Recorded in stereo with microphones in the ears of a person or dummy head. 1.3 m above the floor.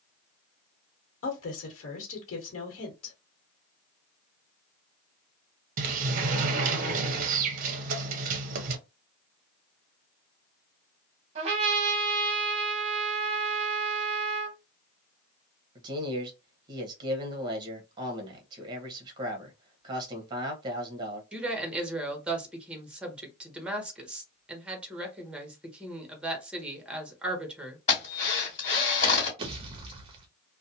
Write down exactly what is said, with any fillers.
Of this at first it gives no hint. For ten years, he has given the Ledger Almanac to every subscriber, costing five thousand dollars. Judah and Israel thus became subject to Damascus, and had to recognize the king of that city as arbiter.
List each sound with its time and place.
1.2 s a woman speaking: 70° left (ahead or behind), 1.1 m
5.8 s a sliding door: 50° right (ahead or behind), 0.6 m
11.3 s a trumpet: 40° right (ahead or behind), 0.9 m
15.8 s a man speaking: 25° right (ahead or behind), 1.0 m
21.3 s a woman speaking: 10° right (ahead or behind), 1.0 m
27.9 s a drill: 35° left (ahead or behind), 1.7 m
29.4 s a pop: 30° right (ahead or behind), 0.6 m